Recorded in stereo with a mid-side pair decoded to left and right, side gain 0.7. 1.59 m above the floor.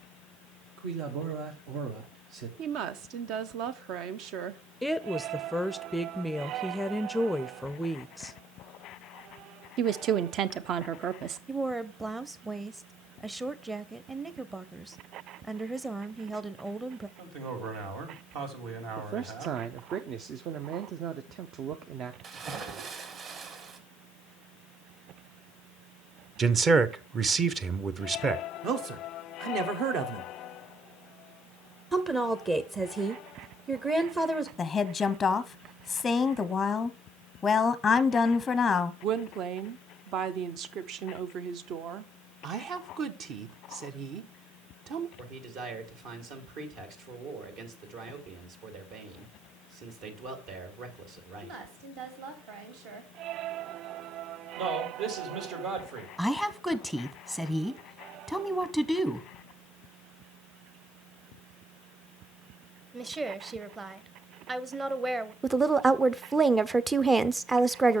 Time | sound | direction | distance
0.8 | a man speaking | 70° right | 1.6 m
2.6 | a woman speaking | 60° right | 0.9 m
4.8 | a woman speaking | straight ahead | 0.5 m
9.8 | a woman speaking | 45° right | 0.7 m
11.5 | a woman speaking | 15° right | 0.8 m
17.2 | a man speaking | 65° right | 2.5 m
19.0 | a man speaking | 50° right | 0.7 m
22.2 | a splash | 45° right | 2 m
26.4 | a man speaking | 30° right | 0.8 m
28.6 | a man speaking | 55° right | 1.4 m
31.9 | a woman speaking | 20° right | 0.8 m
34.6 | a woman speaking | 25° left | 0.6 m
39.0 | a woman speaking | 50° right | 0.8 m
42.4 | a woman speaking | 50° right | 1.1 m
45.2 | a man speaking | 65° right | 2.5 m
51.4 | a woman speaking | 70° right | 2.5 m
54.6 | a man speaking | 70° right | 2.5 m
56.2 | a woman speaking | 5° right | 0.9 m
62.9 | a woman speaking | 20° right | 0.9 m
65.4 | a woman speaking | 15° right | 0.6 m